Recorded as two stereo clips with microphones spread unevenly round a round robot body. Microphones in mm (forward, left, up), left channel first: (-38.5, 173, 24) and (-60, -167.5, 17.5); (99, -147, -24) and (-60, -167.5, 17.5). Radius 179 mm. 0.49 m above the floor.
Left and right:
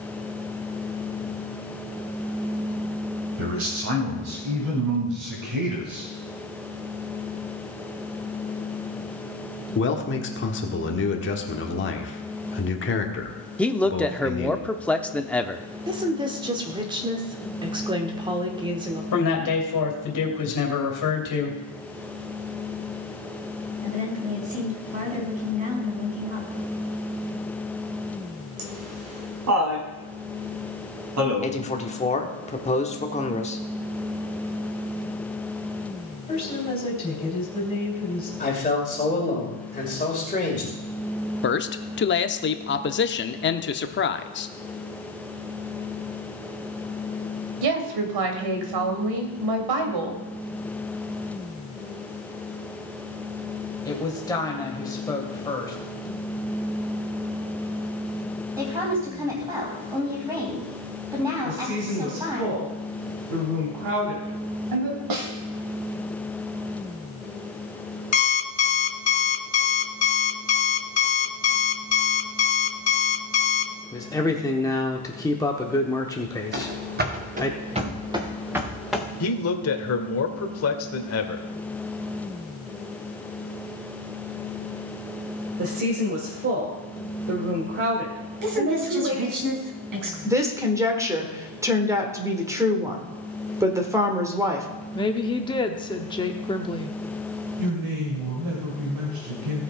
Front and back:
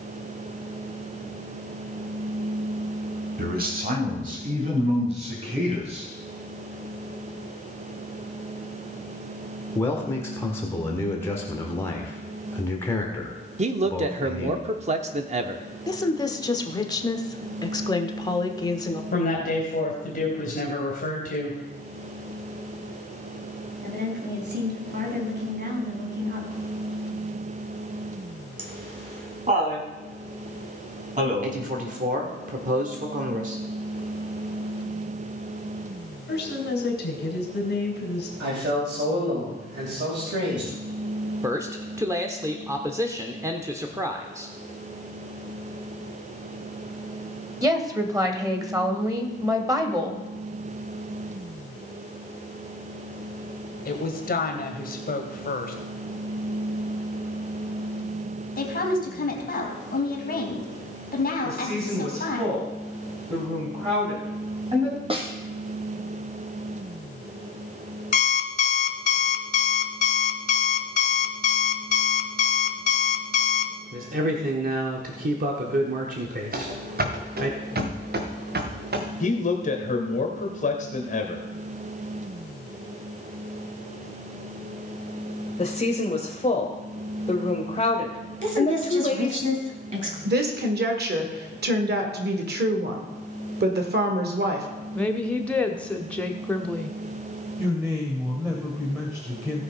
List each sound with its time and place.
3.4 s a man speaking: 145° right, 2.5 m; by 6.0 s 125° right, 6 m
9.8 s a man speaking: 55° left, 1.4 m
13.6 s a man speaking: 170° left, 0.7 m
15.9 s a woman speaking: 25° right, 1.4 m
19.1 s a man speaking: 50° left, 2.5 m
23.8 s a woman speaking: 160° right, 4 m
28.6 s laughter: 135° right, 4.5 m
31.4 s a man speaking: 150° left, 1.5 m
36.3 s a woman speaking: 10° left, 3 m
38.4 s a man speaking: 155° left, 2.5 m
41.4 s a man speaking: 100° left, 0.7 m
47.6 s a woman speaking: 100° right, 2.5 m
53.9 s a woman speaking: 5° left, 2 m
58.6 s a woman speaking: 10° right, 3.5 m
61.4 s a woman speaking: 115° right, 4 m
65.1 s a snare drum: 120° right, 3 m
68.1 s an alarm clock: 20° left, 0.6 m
73.9 s a man speaking: 165° left, 1.0 m
76.5 s running footsteps: 155° right, 3 m; by 79.0 s 175° left, 2.5 m
79.2 s a man speaking: 40° left, 1.4 m
85.6 s a woman speaking: 35° right, 1.9 m
88.4 s a woman speaking: 125° right, 4 m
90.2 s a woman speaking: 170° right, 1.7 m
95.0 s a woman speaking: 25° left, 0.8 m
97.6 s a man speaking: 95° right, 2.5 m